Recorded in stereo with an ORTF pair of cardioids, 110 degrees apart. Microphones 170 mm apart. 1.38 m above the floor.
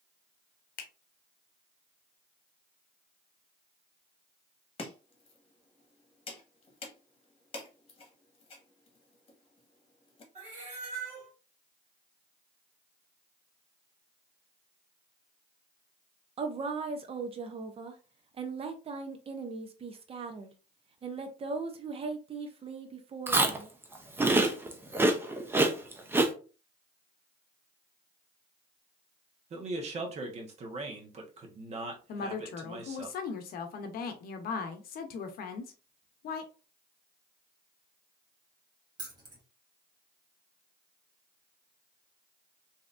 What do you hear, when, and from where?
0.8 s a finger snap: 60° left, 0.8 m
4.8 s chopping: 35° left, 1.3 m
10.3 s a cat meowing: 45° right, 2 m
16.4 s a woman speaking: 35° right, 0.7 m
23.3 s chewing: 15° right, 0.6 m
29.5 s a man speaking: 40° right, 1.0 m
32.1 s a woman speaking: 65° left, 0.7 m
39.0 s keys jangling: 25° right, 1.5 m